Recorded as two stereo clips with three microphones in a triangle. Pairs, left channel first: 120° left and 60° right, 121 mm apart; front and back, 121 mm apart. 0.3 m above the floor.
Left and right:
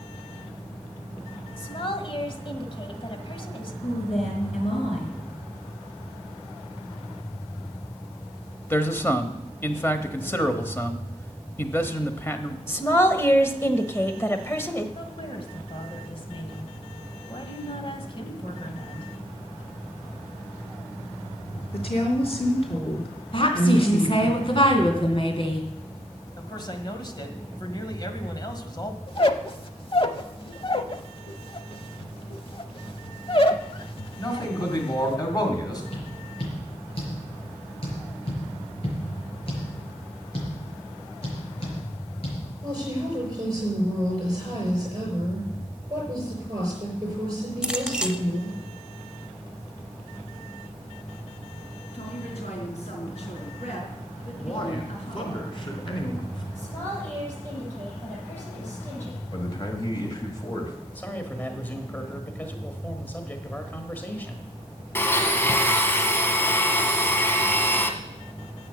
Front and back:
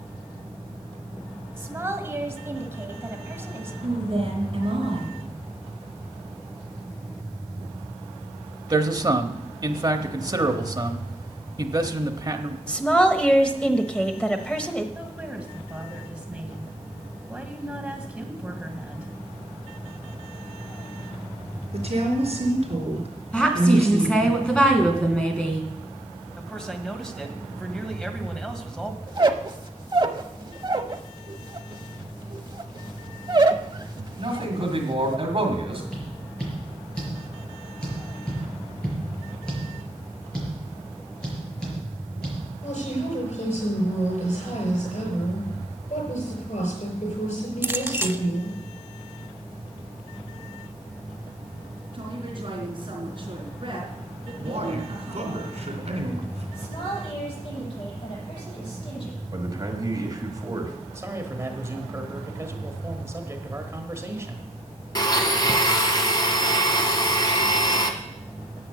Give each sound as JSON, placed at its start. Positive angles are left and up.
{"t": 1.6, "sound": "a woman speaking", "azimuth_deg": 120, "distance_m": 1.7}
{"t": 3.8, "sound": "a woman speaking", "azimuth_deg": 140, "distance_m": 4.5}
{"t": 8.7, "sound": "a man speaking", "azimuth_deg": 175, "distance_m": 1.0}
{"t": 12.7, "sound": "a woman speaking", "azimuth_deg": 70, "distance_m": 1.1}
{"t": 14.9, "sound": "a woman speaking", "azimuth_deg": 105, "distance_m": 2.0}
{"t": 21.7, "sound": "a woman speaking", "azimuth_deg": 155, "distance_m": 3.5}
{"t": 23.3, "sound": "a woman speaking", "azimuth_deg": 80, "distance_m": 2.5}
{"t": 26.4, "sound": "a man speaking", "azimuth_deg": 85, "distance_m": 1.6}
{"t": 29.1, "sound": "a squeak", "azimuth_deg": 145, "distance_m": 0.7}
{"t": 34.2, "sound": "a man speaking", "azimuth_deg": 165, "distance_m": 2.5}
{"t": 35.9, "sound": "tapping", "azimuth_deg": 85, "distance_m": 5.5}
{"t": 42.6, "sound": "a woman speaking", "azimuth_deg": -5, "distance_m": 6.0}
{"t": 47.6, "sound": "a clink", "azimuth_deg": -130, "distance_m": 0.6}
{"t": 51.9, "sound": "a woman speaking", "azimuth_deg": 140, "distance_m": 4.5}
{"t": 54.4, "sound": "a man speaking", "azimuth_deg": 160, "distance_m": 3.5}
{"t": 56.5, "sound": "a woman speaking", "azimuth_deg": 45, "distance_m": 8.0}
{"t": 59.3, "sound": "a man speaking", "azimuth_deg": 145, "distance_m": 1.8}
{"t": 61.0, "sound": "a man speaking", "azimuth_deg": 170, "distance_m": 1.3}
{"t": 65.0, "sound": "a blender", "azimuth_deg": 50, "distance_m": 1.4}